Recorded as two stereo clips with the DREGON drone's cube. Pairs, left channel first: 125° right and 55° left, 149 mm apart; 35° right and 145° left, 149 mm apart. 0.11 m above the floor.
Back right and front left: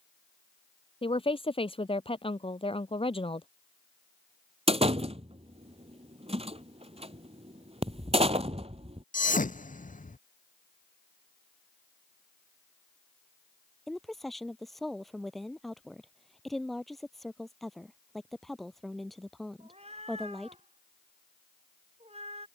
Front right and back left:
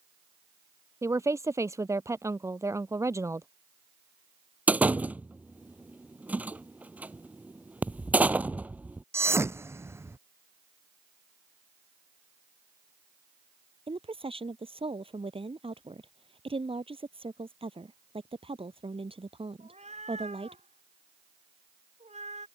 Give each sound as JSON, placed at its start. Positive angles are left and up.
{"t": 1.0, "sound": "a woman speaking", "azimuth_deg": -155}
{"t": 4.7, "sound": "a door slam", "azimuth_deg": 70}
{"t": 9.1, "sound": "a thud", "azimuth_deg": -145}
{"t": 13.9, "sound": "a woman speaking", "azimuth_deg": 150}
{"t": 19.6, "sound": "a cat meowing", "azimuth_deg": 105}